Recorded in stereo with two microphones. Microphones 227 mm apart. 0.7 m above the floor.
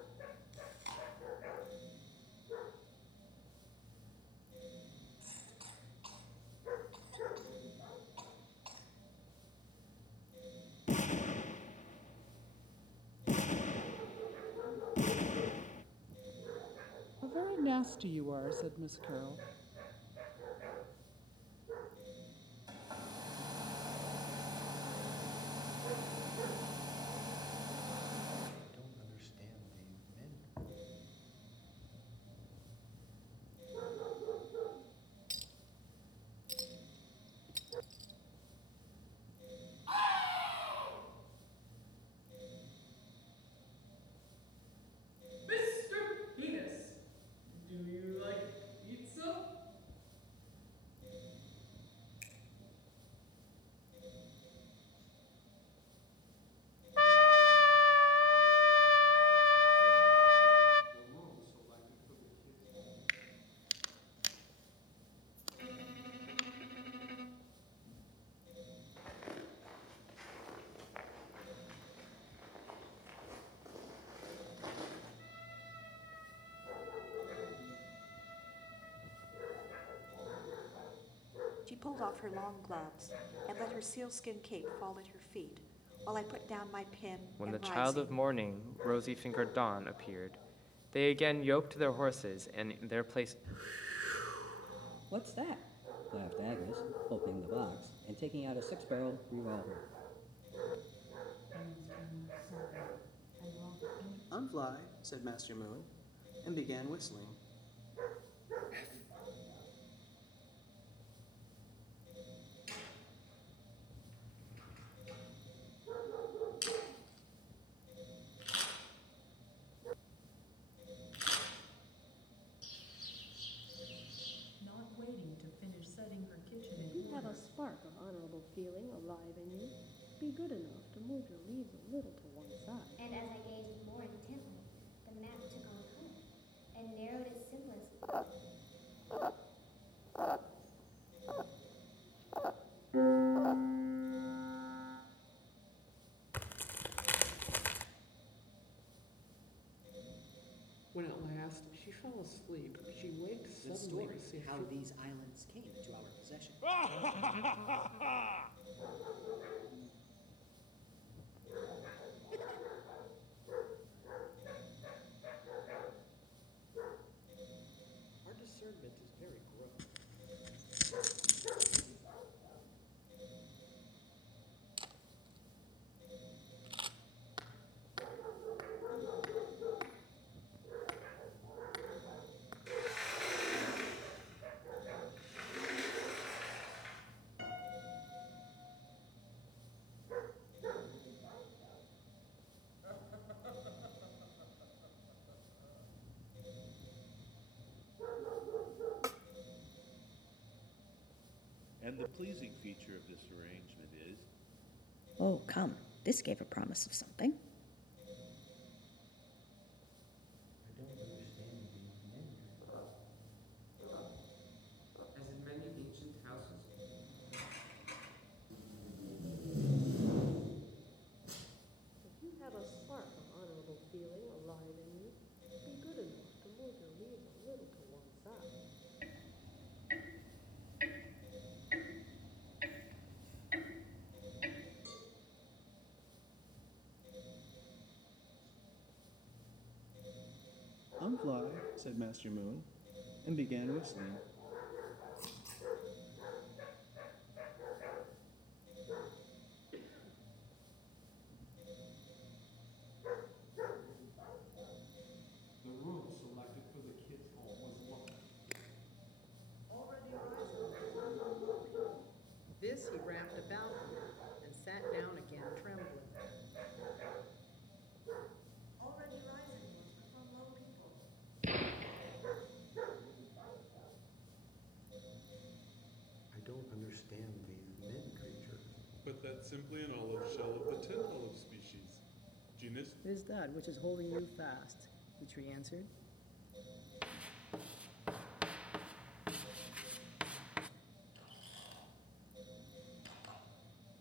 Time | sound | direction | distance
0.5 | chewing | 55° right (ahead or behind) | 7.5 m
5.2 | a cough | 25° right (ahead or behind) | 4 m
10.9 | an explosion | 35° left (ahead or behind) | 0.6 m
17.2 | a woman speaking | 25° right (ahead or behind) | 0.6 m
22.7 | a hair dryer | 20° right (ahead or behind) | 3.5 m
28.6 | a man speaking | centre (ahead or behind) | 3 m
30.6 | a thud | 10° left (ahead or behind) | 2.5 m
35.3 | a clink | 35° right (ahead or behind) | 0.9 m
39.9 | a scream | 25° right (ahead or behind) | 8 m
45.5 | a shout | 75° right (ahead or behind) | 8.5 m
52.2 | a finger snap | 40° left (ahead or behind) | 3.5 m
57.0 | a trumpet | 70° left (ahead or behind) | 0.8 m
60.9 | a man speaking | 20° left (ahead or behind) | 8 m
63.1 | a crack | 60° right (ahead or behind) | 0.9 m
65.5 | a violin | 45° right (ahead or behind) | 1.3 m
69.0 | footsteps | 5° left (ahead or behind) | 9 m
75.2 | a trumpet | 50° right (ahead or behind) | 9 m
81.7 | a woman speaking | 5° right (ahead or behind) | 1.7 m
87.4 | a man speaking | centre (ahead or behind) | 0.6 m
93.4 | a whoosh | 85° right | 0.8 m
95.1 | a man speaking | 25° right (ahead or behind) | 0.9 m
101.5 | a woman speaking | 5° right (ahead or behind) | 6 m
104.3 | a man speaking | 15° left (ahead or behind) | 1.5 m
108.7 | whispering | 45° right (ahead or behind) | 2 m
112.7 | a door slam | 40° right (ahead or behind) | 8.5 m
116.6 | a camera shutter | 85° left | 6 m
122.6 | a bird | 90° left | 5 m
124.6 | a woman speaking | 65° left (ahead or behind) | 3.5 m
126.8 | a woman speaking | 5° right (ahead or behind) | 1.1 m
133.0 | a woman speaking | 35° left (ahead or behind) | 5.5 m
138.0 | a squeak | 5° left (ahead or behind) | 0.8 m
142.9 | a piano | 60° right (ahead or behind) | 9.5 m
146.3 | tearing paper | 10° left (ahead or behind) | 1.1 m
150.9 | a woman speaking | 45° left (ahead or behind) | 2.5 m
153.6 | a man speaking | 40° right (ahead or behind) | 2 m
156.6 | laughter | 30° left (ahead or behind) | 0.6 m
162.3 | a giggle | 35° left (ahead or behind) | 1.5 m
168.2 | a man speaking | 40° left (ahead or behind) | 3 m
169.8 | tearing paper | 60° left (ahead or behind) | 0.7 m
174.8 | a camera shutter | 20° right (ahead or behind) | 0.7 m
177.4 | hammering | 20° right (ahead or behind) | 1.6 m
182.7 | a sliding door | centre (ahead or behind) | 6.5 m
187.4 | a piano | 65° right (ahead or behind) | 6 m
192.8 | laughter | 60° right (ahead or behind) | 4.5 m
199.0 | a snare drum | 15° right (ahead or behind) | 0.9 m
201.8 | a man speaking | 35° right (ahead or behind) | 0.8 m
205.2 | a woman speaking | 40° left (ahead or behind) | 0.6 m
210.6 | a man speaking | 30° right (ahead or behind) | 3.5 m
212.6 | a squeak | 80° left | 4 m
215.2 | a man speaking | 85° right | 8.5 m
217.0 | dishes clattering | 50° left (ahead or behind) | 5 m
218.5 | tape being pulled | 75° right (ahead or behind) | 8 m
222.0 | a woman speaking | centre (ahead or behind) | 2 m
229.0 | ticking | 40° right (ahead or behind) | 2 m
234.8 | a cowbell | 10° right (ahead or behind) | 7.5 m
241.0 | a man speaking | 35° right (ahead or behind) | 0.7 m
245.2 | scissors | 10° left (ahead or behind) | 7 m
249.7 | a cough | 65° right (ahead or behind) | 2.5 m
255.6 | a man speaking | 30° left (ahead or behind) | 5 m
258.1 | a camera shutter | 5° right (ahead or behind) | 2.5 m
259.7 | a woman speaking | 70° left (ahead or behind) | 3.5 m
262.6 | a woman speaking | 55° left (ahead or behind) | 2 m
268.8 | a woman speaking | 65° right (ahead or behind) | 5 m
271.4 | a gunshot | 35° right (ahead or behind) | 3 m
276.3 | a man speaking | 10° left (ahead or behind) | 2.5 m
279.1 | a man speaking | 45° right (ahead or behind) | 2.5 m
283.0 | a man speaking | 55° left (ahead or behind) | 0.8 m
287.0 | writing | 5° right (ahead or behind) | 0.5 m
291.1 | a squeak | 70° right (ahead or behind) | 6 m